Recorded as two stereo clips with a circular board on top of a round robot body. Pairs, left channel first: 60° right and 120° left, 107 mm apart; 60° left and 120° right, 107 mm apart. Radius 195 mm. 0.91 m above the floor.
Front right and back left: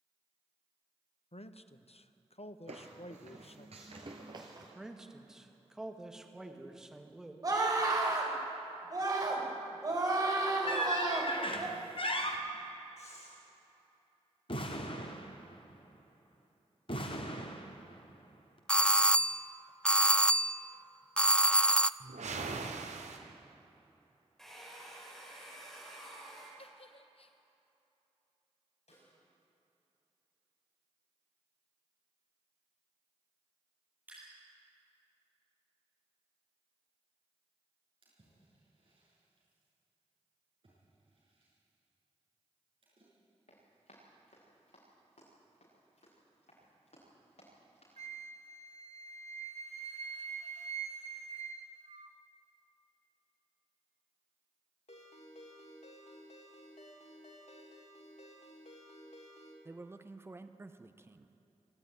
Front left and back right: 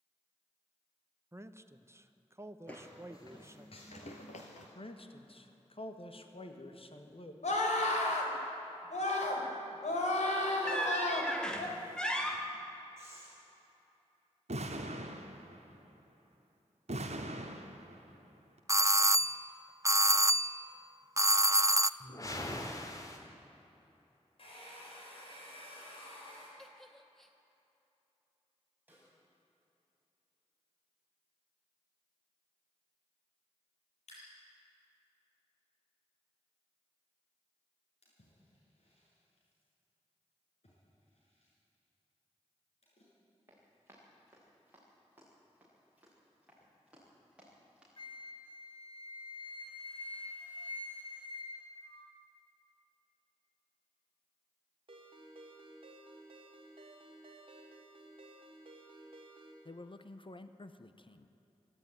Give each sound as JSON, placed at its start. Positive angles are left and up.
{"t": 1.3, "sound": "a man speaking", "azimuth_deg": -55, "distance_m": 1.0}
{"t": 2.7, "sound": "footsteps", "azimuth_deg": 140, "distance_m": 1.2}
{"t": 4.8, "sound": "a man speaking", "azimuth_deg": 35, "distance_m": 1.9}
{"t": 7.4, "sound": "a scream", "azimuth_deg": 60, "distance_m": 4.5}
{"t": 10.7, "sound": "a squeak", "azimuth_deg": -25, "distance_m": 1.7}
{"t": 13.0, "sound": "breathing", "azimuth_deg": -55, "distance_m": 9.0}
{"t": 14.5, "sound": "an explosion", "azimuth_deg": -100, "distance_m": 0.8}
{"t": 18.7, "sound": "a doorbell", "azimuth_deg": -130, "distance_m": 0.6}
{"t": 22.0, "sound": "a whoosh", "azimuth_deg": 120, "distance_m": 1.3}
{"t": 24.4, "sound": "a hair dryer", "azimuth_deg": 25, "distance_m": 5.5}
{"t": 26.6, "sound": "a giggle", "azimuth_deg": -25, "distance_m": 0.9}
{"t": 28.9, "sound": "a snare drum", "azimuth_deg": -45, "distance_m": 6.5}
{"t": 34.1, "sound": "dripping", "azimuth_deg": 45, "distance_m": 9.0}
{"t": 38.0, "sound": "a splash", "azimuth_deg": 85, "distance_m": 7.0}
{"t": 43.5, "sound": "running footsteps", "azimuth_deg": -55, "distance_m": 6.0}
{"t": 48.0, "sound": "a flute", "azimuth_deg": 105, "distance_m": 0.9}
{"t": 54.9, "sound": "a ringtone", "azimuth_deg": -80, "distance_m": 2.5}
{"t": 59.6, "sound": "a man speaking", "azimuth_deg": 60, "distance_m": 1.0}